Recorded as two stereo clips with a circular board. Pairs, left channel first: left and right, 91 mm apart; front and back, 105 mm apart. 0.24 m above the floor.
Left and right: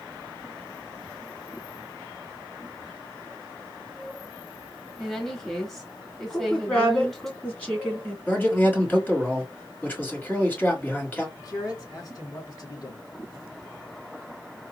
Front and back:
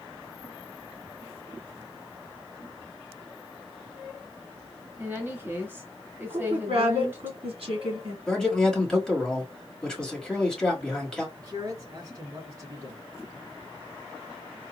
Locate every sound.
5.0 s a woman speaking: 170° left, 1.0 m
6.3 s a woman speaking: 165° left, 2.5 m
8.3 s a man speaking: 70° left, 1.4 m
11.4 s a man speaking: 135° left, 3 m